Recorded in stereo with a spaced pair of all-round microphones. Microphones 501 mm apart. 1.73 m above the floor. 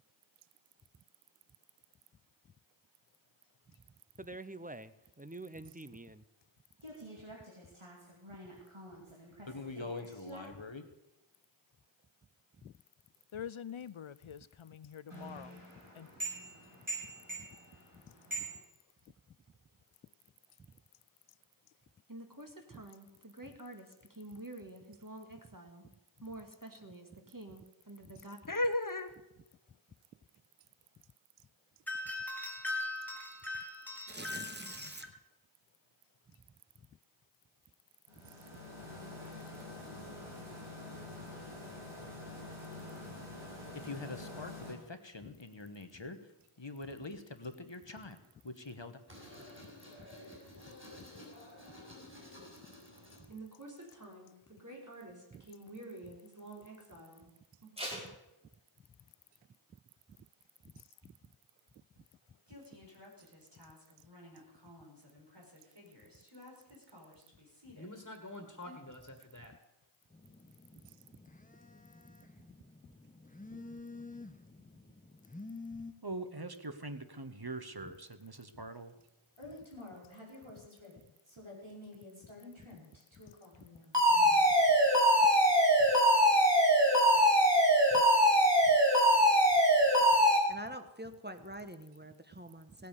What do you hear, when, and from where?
4.2 s a man speaking: 15° right (ahead or behind), 0.5 m
6.8 s a woman speaking: 70° right (ahead or behind), 2.5 m
9.5 s a man speaking: 65° left (ahead or behind), 1.5 m
13.3 s a woman speaking: 70° left (ahead or behind), 0.5 m
15.1 s a bicycle bell: 70° right (ahead or behind), 8 m
22.1 s a woman speaking: 40° right (ahead or behind), 1.9 m
28.5 s laughter: 40° left (ahead or behind), 1.0 m
31.9 s a doorbell: 5° left (ahead or behind), 1.9 m
34.1 s tearing paper: 20° right (ahead or behind), 0.9 m
38.1 s a rattle: 70° right (ahead or behind), 4 m
43.7 s a man speaking: 60° left (ahead or behind), 1.2 m
49.1 s writing: 25° right (ahead or behind), 6.5 m
53.3 s a woman speaking: 35° right (ahead or behind), 4 m
57.8 s tape being pulled: 10° right (ahead or behind), 3.5 m
62.5 s a woman speaking: 55° right (ahead or behind), 5 m
67.8 s a man speaking: 30° left (ahead or behind), 1.7 m
70.1 s a phone buzzing: 15° left (ahead or behind), 0.7 m
76.0 s a man speaking: 50° right (ahead or behind), 1.0 m
79.4 s a woman speaking: 70° right (ahead or behind), 5.5 m
83.9 s a fire alarm: 55° right (ahead or behind), 3 m
90.5 s a woman speaking: 20° right (ahead or behind), 0.9 m